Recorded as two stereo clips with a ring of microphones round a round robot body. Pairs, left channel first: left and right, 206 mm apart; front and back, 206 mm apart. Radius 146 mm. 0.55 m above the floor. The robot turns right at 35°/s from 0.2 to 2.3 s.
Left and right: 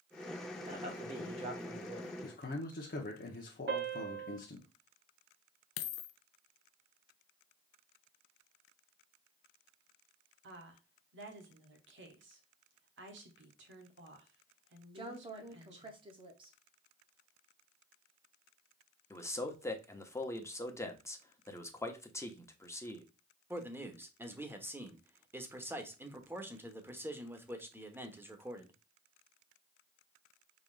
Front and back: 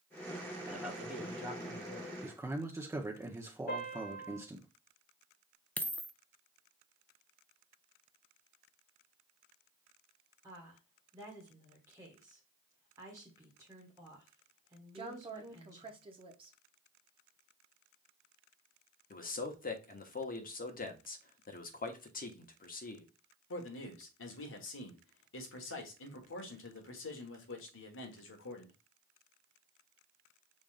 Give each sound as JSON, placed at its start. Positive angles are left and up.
{"t": 0.7, "sound": "a man speaking", "azimuth_deg": -110, "distance_m": 1.3}
{"t": 2.2, "sound": "a man speaking", "azimuth_deg": 105, "distance_m": 0.8}
{"t": 3.7, "sound": "a piano", "azimuth_deg": -60, "distance_m": 1.0}
{"t": 5.8, "sound": "a dropped coin", "azimuth_deg": 85, "distance_m": 0.5}
{"t": 10.4, "sound": "a woman speaking", "azimuth_deg": -105, "distance_m": 1.2}
{"t": 14.9, "sound": "a woman speaking", "azimuth_deg": -135, "distance_m": 0.8}
{"t": 19.1, "sound": "a man speaking", "azimuth_deg": 20, "distance_m": 1.1}
{"t": 23.5, "sound": "a man speaking", "azimuth_deg": -10, "distance_m": 1.3}